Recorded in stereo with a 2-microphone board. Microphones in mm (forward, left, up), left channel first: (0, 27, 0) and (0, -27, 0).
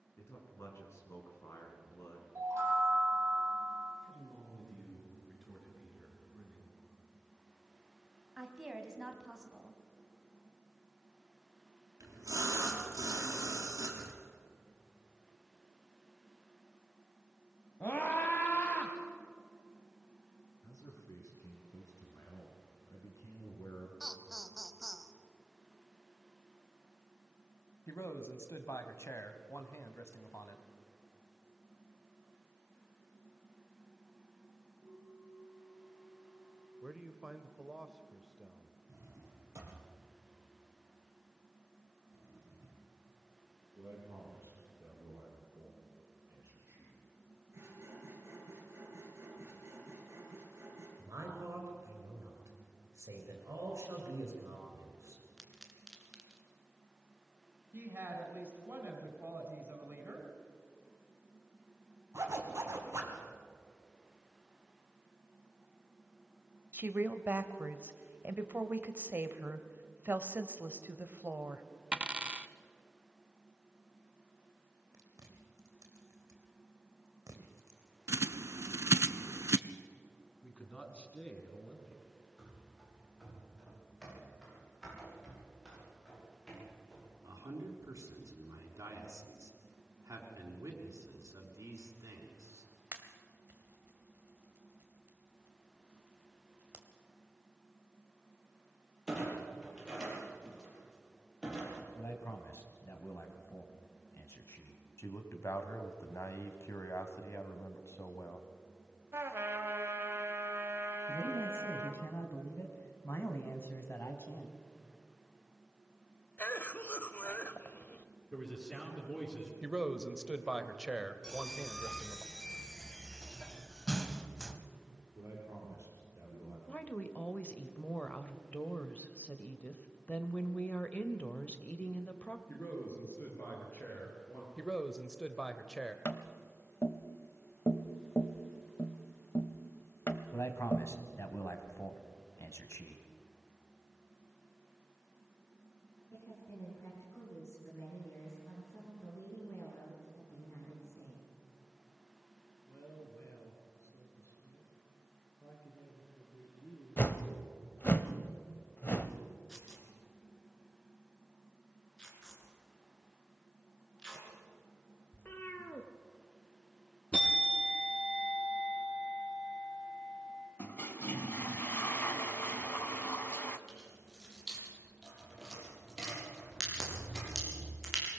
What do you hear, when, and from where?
0.2 s a man speaking: 55° left (ahead or behind), 4.5 m
2.4 s a chime: 50° right (ahead or behind), 7 m
4.0 s a man speaking: centre (ahead or behind), 5 m
8.4 s a woman speaking: 15° right (ahead or behind), 2.5 m
12.0 s a splash: 80° right, 3.5 m
17.8 s a scream: 30° left (ahead or behind), 1.9 m
20.6 s a man speaking: 75° left (ahead or behind), 4 m
24.0 s laughter: 5° right (ahead or behind), 1.6 m
27.9 s a man speaking: 50° left (ahead or behind), 1.6 m
34.8 s a bell: 20° right (ahead or behind), 7.5 m
36.8 s a man speaking: 10° right (ahead or behind), 0.9 m
38.9 s a drawer: 50° right (ahead or behind), 5 m
43.8 s a man speaking: 50° right (ahead or behind), 7 m
47.5 s sawing: 45° right (ahead or behind), 6 m
51.0 s a man speaking: 65° right (ahead or behind), 5.5 m
55.4 s a pop: 5° left (ahead or behind), 2.5 m
57.7 s a woman speaking: 40° right (ahead or behind), 3.5 m
62.1 s a zipper: 60° right (ahead or behind), 3 m
66.7 s a woman speaking: 35° right (ahead or behind), 1.1 m
71.9 s a dropped coin: 20° right (ahead or behind), 0.7 m
74.9 s chewing: 85° right, 3.5 m
78.1 s a bird: 60° right (ahead or behind), 0.6 m
80.4 s a man speaking: 20° left (ahead or behind), 3 m
82.4 s running footsteps: 5° left (ahead or behind), 10 m; by 87.1 s 15° left (ahead or behind), 13.5 m
87.2 s a man speaking: 70° right (ahead or behind), 4 m
92.9 s a pop: 35° right (ahead or behind), 1.8 m
99.1 s a clunk: 15° right (ahead or behind), 7.5 m
102.0 s a man speaking: 50° left (ahead or behind), 2 m
105.0 s a man speaking: 60° left (ahead or behind), 1.9 m
109.1 s a trumpet: 50° right (ahead or behind), 1.8 m
111.1 s a man speaking: 50° left (ahead or behind), 2.5 m
116.4 s a cough: 30° left (ahead or behind), 1.0 m
118.3 s a man speaking: 5° right (ahead or behind), 4 m
119.6 s a man speaking: 15° right (ahead or behind), 1.3 m
121.2 s a squeak: 15° left (ahead or behind), 1.3 m
125.2 s a man speaking: 55° right (ahead or behind), 7 m
126.7 s a woman speaking: 25° left (ahead or behind), 1.2 m
132.5 s a man speaking: 35° left (ahead or behind), 5.5 m
134.6 s a man speaking: 15° left (ahead or behind), 0.9 m
136.1 s tapping: 50° left (ahead or behind), 1.0 m
140.3 s a man speaking: 55° left (ahead or behind), 2 m
146.1 s a woman speaking: 55° left (ahead or behind), 5 m
152.7 s a man speaking: 55° left (ahead or behind), 4.5 m
157.0 s a whoosh: 35° left (ahead or behind), 1.0 m
159.5 s tearing paper: 15° left (ahead or behind), 4.5 m
165.1 s a cat meowing: 40° left (ahead or behind), 1.5 m
167.1 s a bell: 20° left (ahead or behind), 2.5 m
170.6 s a toilet flushing: 40° left (ahead or behind), 0.9 m
173.7 s keys jangling: centre (ahead or behind), 7.5 m
176.6 s a crack: centre (ahead or behind), 6.5 m